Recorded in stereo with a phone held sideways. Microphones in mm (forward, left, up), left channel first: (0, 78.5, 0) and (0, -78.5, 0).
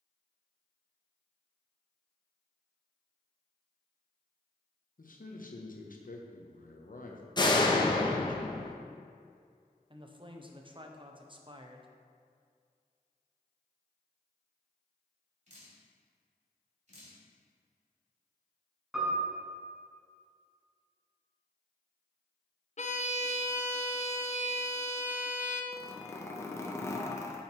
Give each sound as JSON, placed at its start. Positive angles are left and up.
{"t": 5.0, "sound": "a man speaking", "side_deg": 60, "distance_m": 1.0}
{"t": 7.4, "sound": "a door slam", "side_deg": 30, "distance_m": 0.8}
{"t": 9.9, "sound": "a man speaking", "side_deg": -30, "distance_m": 0.8}
{"t": 15.5, "sound": "dripping", "side_deg": -50, "distance_m": 2.5}
{"t": 18.9, "sound": "a piano", "side_deg": -5, "distance_m": 2.5}
{"t": 22.8, "sound": "a violin", "side_deg": 50, "distance_m": 0.6}
{"t": 25.7, "sound": "a zipper", "side_deg": 15, "distance_m": 0.8}